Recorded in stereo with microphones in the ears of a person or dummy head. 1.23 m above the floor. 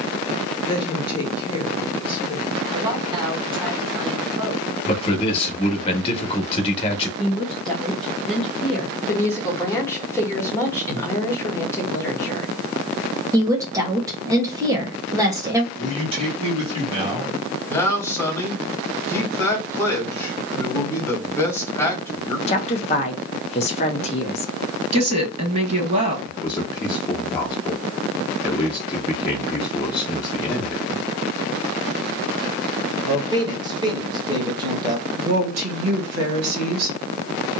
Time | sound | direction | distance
0.7 | a woman speaking | 30° left (ahead or behind) | 1.2 m
2.7 | a woman speaking | 20° right (ahead or behind) | 1.7 m
4.8 | a man speaking | 30° left (ahead or behind) | 0.9 m
7.2 | a woman speaking | 5° left (ahead or behind) | 0.7 m
9.1 | a woman speaking | 20° left (ahead or behind) | 1.2 m
13.3 | a woman speaking | 10° right (ahead or behind) | 0.9 m
15.8 | a man speaking | 20° right (ahead or behind) | 1.7 m
17.7 | a man speaking | 20° left (ahead or behind) | 1.4 m
22.5 | a woman speaking | 35° left (ahead or behind) | 0.6 m
24.9 | a woman speaking | 45° right (ahead or behind) | 1.0 m
26.3 | a man speaking | 20° left (ahead or behind) | 0.6 m
33.0 | a man speaking | 25° right (ahead or behind) | 0.9 m
35.2 | a woman speaking | 80° right | 1.4 m